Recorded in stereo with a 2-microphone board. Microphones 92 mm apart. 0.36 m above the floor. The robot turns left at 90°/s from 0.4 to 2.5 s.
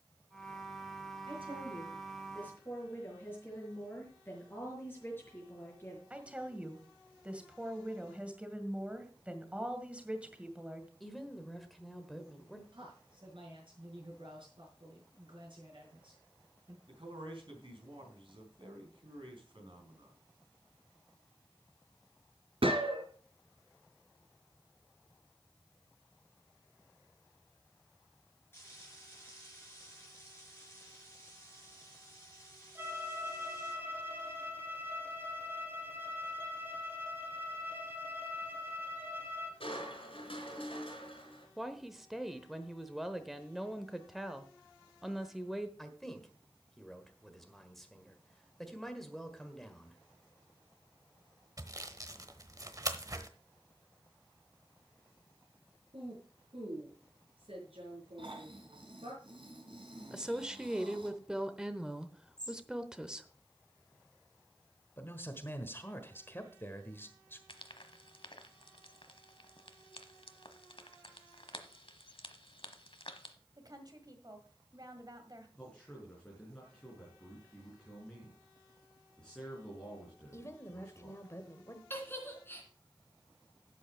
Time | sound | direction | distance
1.3 | a woman speaking | 95° right | 5.5 m
6.1 | a woman speaking | 15° right (ahead or behind) | 2.0 m
11.0 | a woman speaking | centre (ahead or behind) | 1.5 m
12.7 | a man speaking | 65° right (ahead or behind) | 6.5 m
16.9 | a man speaking | 65° right (ahead or behind) | 4 m
22.6 | a gunshot | 85° right | 1.5 m
28.5 | frying | 25° left (ahead or behind) | 5 m
32.8 | a violin | 25° right (ahead or behind) | 3 m
39.6 | crushing | 75° left (ahead or behind) | 5 m
41.6 | a woman speaking | centre (ahead or behind) | 0.9 m
45.8 | a man speaking | 5° left (ahead or behind) | 1.6 m
51.6 | sawing | 40° right (ahead or behind) | 1.0 m
55.9 | a woman speaking | 80° right | 6 m
58.2 | snoring | 70° right (ahead or behind) | 2.5 m
60.1 | a woman speaking | 5° right (ahead or behind) | 0.8 m
62.4 | a bird | 45° left (ahead or behind) | 1.6 m
65.0 | a man speaking | 25° left (ahead or behind) | 1.3 m
67.5 | frying | 75° left (ahead or behind) | 1.0 m
73.6 | a woman speaking | 45° right (ahead or behind) | 1.8 m
75.6 | a man speaking | 10° left (ahead or behind) | 3.5 m
80.3 | a woman speaking | 30° left (ahead or behind) | 1.3 m
81.9 | a giggle | 25° left (ahead or behind) | 2.5 m